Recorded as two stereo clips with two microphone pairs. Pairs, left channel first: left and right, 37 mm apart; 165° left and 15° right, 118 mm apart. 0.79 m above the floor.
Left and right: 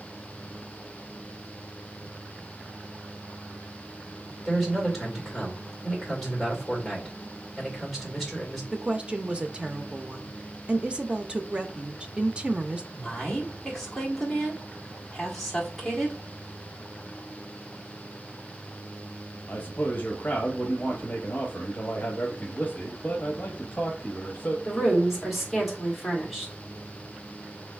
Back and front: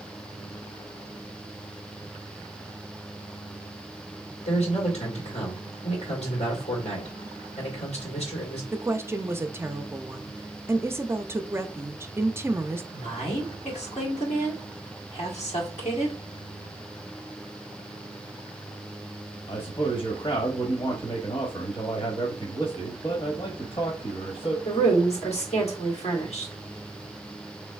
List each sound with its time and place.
4.5 s a man speaking: straight behind, 2.5 m
8.7 s a woman speaking: 60° right, 0.5 m
12.9 s a woman speaking: 170° left, 1.9 m
19.5 s a man speaking: 125° left, 1.0 m
24.6 s a woman speaking: 175° right, 3 m